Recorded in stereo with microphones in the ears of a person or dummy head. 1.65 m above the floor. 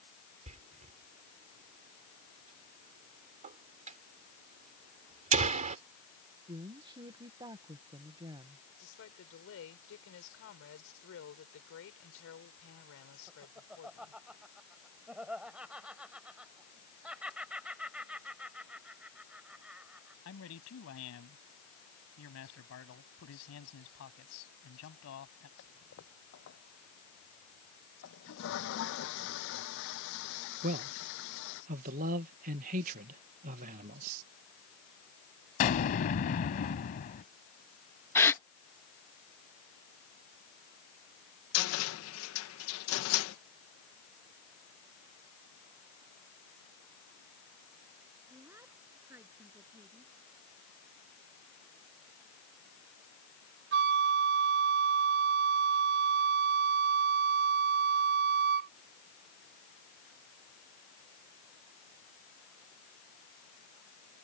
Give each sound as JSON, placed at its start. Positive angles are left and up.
{"t": 0.5, "sound": "a door slam", "side_deg": -40}
{"t": 6.5, "sound": "a woman speaking", "side_deg": -25}
{"t": 8.8, "sound": "a woman speaking", "side_deg": 85}
{"t": 13.3, "sound": "laughter", "side_deg": -5}
{"t": 20.2, "sound": "a man speaking", "side_deg": 85}
{"t": 25.6, "sound": "a toilet flushing", "side_deg": 70}
{"t": 30.6, "sound": "a man speaking", "side_deg": -50}
{"t": 35.6, "sound": "an explosion", "side_deg": 40}
{"t": 38.1, "sound": "a gasp", "side_deg": 15}
{"t": 41.5, "sound": "a cupboard door", "side_deg": 85}
{"t": 48.3, "sound": "a woman speaking", "side_deg": -10}
{"t": 53.7, "sound": "a flute", "side_deg": -60}